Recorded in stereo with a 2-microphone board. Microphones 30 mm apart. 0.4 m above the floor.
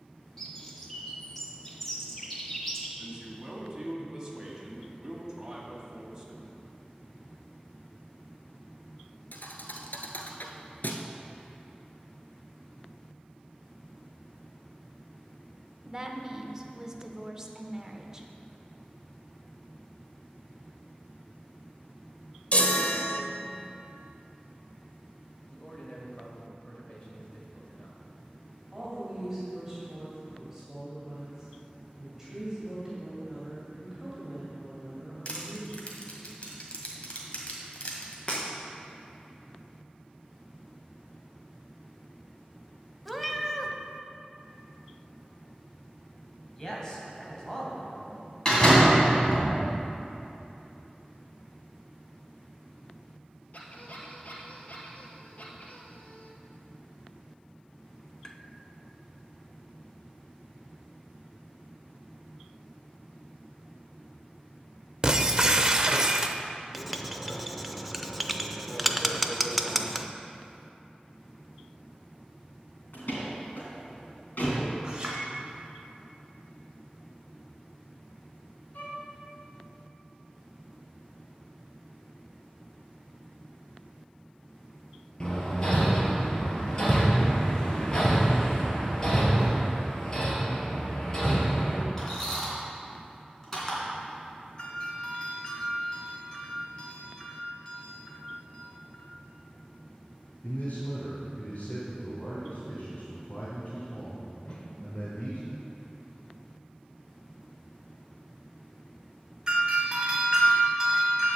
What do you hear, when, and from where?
0.4 s a bird: 15° left (ahead or behind), 2 m
3.0 s a man speaking: 15° right (ahead or behind), 2 m
9.3 s a thud: 80° left, 0.9 m
15.9 s a woman speaking: 20° right (ahead or behind), 0.8 m
22.5 s a chime: 45° left (ahead or behind), 0.8 m
25.5 s a man speaking: 30° left (ahead or behind), 2 m
28.7 s a woman speaking: 15° right (ahead or behind), 2.5 m
35.2 s crushing: 45° left (ahead or behind), 1.7 m
38.3 s breaking glass: 20° left (ahead or behind), 3.5 m
43.0 s a cat meowing: centre (ahead or behind), 0.6 m
46.6 s a man speaking: 20° left (ahead or behind), 2.5 m
48.5 s a door slam: 25° left (ahead or behind), 2.5 m
53.5 s a squeak: 55° left (ahead or behind), 1.7 m
58.2 s tapping: 20° left (ahead or behind), 0.6 m
65.0 s breaking glass: 20° right (ahead or behind), 0.5 m
66.7 s writing: centre (ahead or behind), 0.5 m
72.9 s a door slam: 75° left (ahead or behind), 3 m
74.8 s a clink: 20° right (ahead or behind), 2.5 m
78.7 s a violin: 65° left (ahead or behind), 3 m
85.2 s hammering: 25° left (ahead or behind), 2 m
92.0 s a squeak: 15° left (ahead or behind), 3 m
94.6 s a doorbell: 30° left (ahead or behind), 1.8 m
100.4 s a man speaking: 35° left (ahead or behind), 2.5 m
104.4 s a whoosh: 35° left (ahead or behind), 1.1 m
109.5 s a doorbell: 25° right (ahead or behind), 1.6 m